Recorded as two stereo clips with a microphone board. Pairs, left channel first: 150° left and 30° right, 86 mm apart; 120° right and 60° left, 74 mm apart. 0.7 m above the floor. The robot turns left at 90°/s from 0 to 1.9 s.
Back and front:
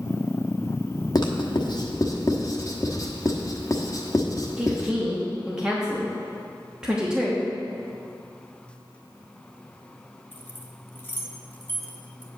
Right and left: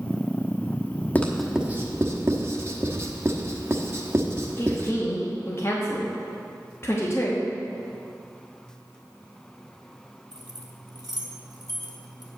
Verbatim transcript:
fifteen in Council. twenty-two.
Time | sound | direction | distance
1.1 | writing | 175° left | 1.1 m
4.6 | a woman speaking | 105° right | 1.2 m
10.3 | keys jangling | 85° left | 1.1 m